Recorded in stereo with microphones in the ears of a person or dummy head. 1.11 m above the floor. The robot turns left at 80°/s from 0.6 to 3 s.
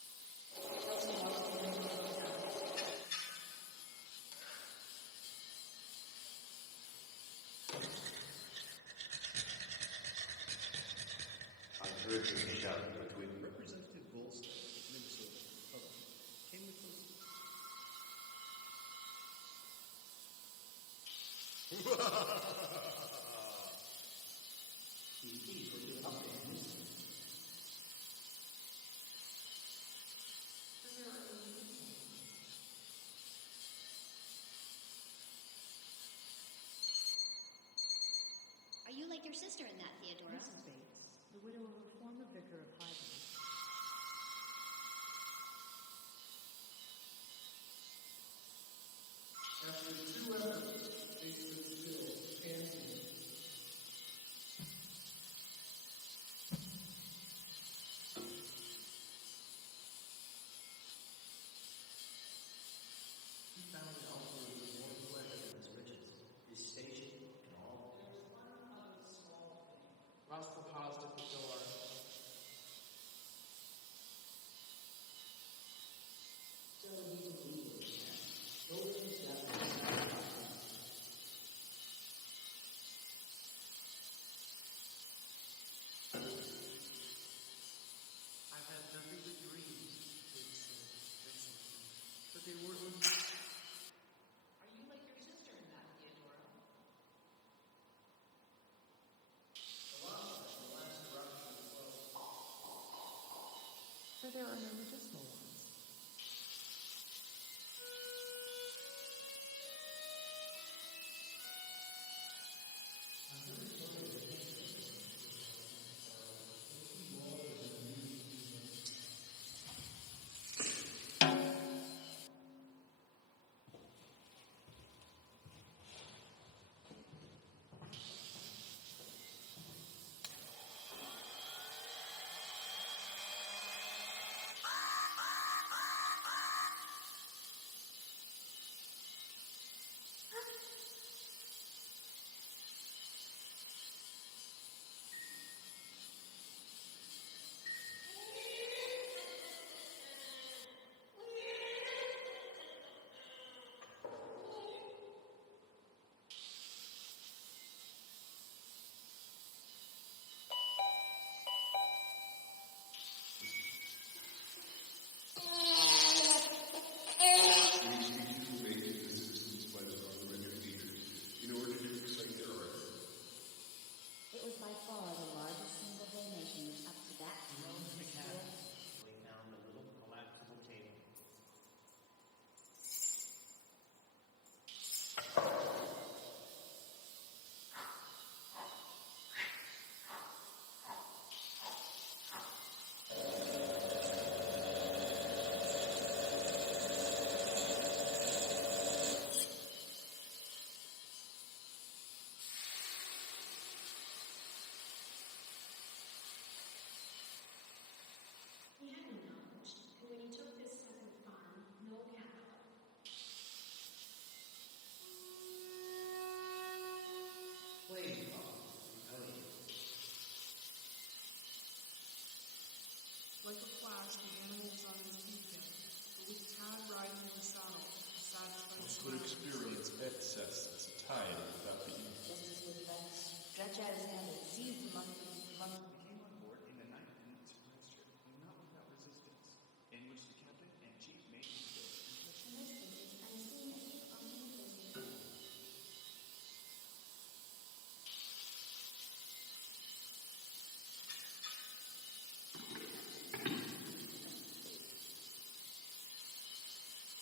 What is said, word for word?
Representative Goldstein, Minnesota, Republican, came with those. Indeed, for your update. Are you like your sister in that, Theodora? Missus Bates, the widow of a former vicar of Highbury. After two hours, they stood still, panting. He found Alfred with more pleasure than his riches, his station, and all. There's one other small thing. Roscoe paused at the door. So he believed him. Golden I've had nothing but dreams, David said, recently. But they weren't with me. Are you like your sister in that, Theodora? The last, the last eruption was close. For there are no medicinal ones. Like a flash, the animals on his teeth, but with Tad riding inside, a satisfied smile. Could experience excess as a tide without being. Just as with Vance, stretch out his hand and seize the monkey. The monkey came on board in the night and surprised her, not without resistance, in which the captain and chief made him go. In this case, I am seeing a heap on the face.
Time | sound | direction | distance
0.9 | a woman speaking | 5° right | 2.5 m
2.7 | a squeak | 70° left (ahead or behind) | 2 m
4.3 | a zipper | 80° left | 1.9 m
7.8 | breathing | 40° right (ahead or behind) | 0.9 m
11.8 | a man speaking | 10° left (ahead or behind) | 1.8 m
13.4 | a man speaking | 45° right (ahead or behind) | 1.0 m
17.2 | a phone ringing | 20° left (ahead or behind) | 4.5 m
21.7 | laughter | 55° left (ahead or behind) | 0.6 m
25.2 | a man speaking | 25° left (ahead or behind) | 2.5 m
30.8 | a woman speaking | 5° right (ahead or behind) | 3.5 m
36.8 | an alarm clock | 70° left (ahead or behind) | 3.5 m
38.9 | a woman speaking | 35° right (ahead or behind) | 0.7 m
40.3 | a woman speaking | 10° right (ahead or behind) | 0.6 m
43.3 | a phone ringing | 30° right (ahead or behind) | 2.5 m
49.6 | a woman speaking | 50° right (ahead or behind) | 3 m
54.6 | a whoosh | 45° left (ahead or behind) | 0.7 m
58.1 | a piano | 20° right (ahead or behind) | 0.7 m
63.5 | a man speaking | 55° left (ahead or behind) | 4 m
67.9 | a man speaking | 40° right (ahead or behind) | 4.5 m
70.3 | a woman speaking | 5° right (ahead or behind) | 3 m
76.8 | a man speaking | 40° right (ahead or behind) | 2.5 m
79.5 | a rattle | 25° left (ahead or behind) | 0.7 m
86.1 | a piano | 40° left (ahead or behind) | 1.2 m
88.5 | a woman speaking | 65° left (ahead or behind) | 1.5 m
93.0 | a camera shutter | 70° left (ahead or behind) | 2.5 m
94.6 | a woman speaking | 5° left (ahead or behind) | 3 m
99.9 | a man speaking | 25° right (ahead or behind) | 4.5 m
102.2 | a pop | 40° right (ahead or behind) | 4.5 m
104.2 | a woman speaking | 25° right (ahead or behind) | 0.6 m
107.8 | a violin | 85° left | 1.3 m
113.3 | a man speaking | 45° left (ahead or behind) | 4.5 m
118.8 | tearing paper | 25° right (ahead or behind) | 1.8 m
121.2 | a snare drum | 60° left (ahead or behind) | 0.5 m
123.7 | footsteps | 60° left (ahead or behind) | 2 m
130.2 | a blender | 5° left (ahead or behind) | 1.4 m
134.6 | an alarm | 15° left (ahead or behind) | 0.8 m
140.3 | a gasp | 10° right (ahead or behind) | 1.2 m
145.1 | a microwave | 80° left | 3 m
148.1 | laughter | 15° left (ahead or behind) | 4 m
153.8 | a gunshot | 55° left (ahead or behind) | 2.5 m
160.5 | a chime | 25° left (ahead or behind) | 0.7 m
163.4 | a squeak | 30° right (ahead or behind) | 0.8 m
165.4 | a baby crying | 25° left (ahead or behind) | 0.9 m
167.8 | a man speaking | 10° right (ahead or behind) | 3 m
174.3 | a woman speaking | 15° left (ahead or behind) | 0.8 m
177.5 | a man speaking | 10° left (ahead or behind) | 2 m
181.2 | keys jangling | 45° left (ahead or behind) | 3.5 m
185.2 | a gunshot | 80° left | 1.1 m
187.7 | a whoosh | centre (ahead or behind) | 1.4 m
193.1 | a drill | 60° right (ahead or behind) | 2 m
199.3 | cutlery clinking | 65° left (ahead or behind) | 0.6 m
202.4 | frying | 60° left (ahead or behind) | 1.2 m
208.8 | a woman speaking | 55° right (ahead or behind) | 5 m
215.0 | a flute | 80° right | 1.1 m
217.9 | a man speaking | 5° left (ahead or behind) | 2 m
223.4 | a woman speaking | 80° right | 1.2 m
228.8 | a man speaking | 65° right (ahead or behind) | 1.0 m
232.3 | a woman speaking | 65° left (ahead or behind) | 1.7 m
235.9 | a man speaking | 40° left (ahead or behind) | 1.0 m
242.4 | a woman speaking | 40° right (ahead or behind) | 2.5 m
244.9 | a piano | 5° right (ahead or behind) | 2.5 m
251.0 | a squeak | 85° left | 2.5 m
252.5 | running footsteps | 55° right (ahead or behind) | 2.5 m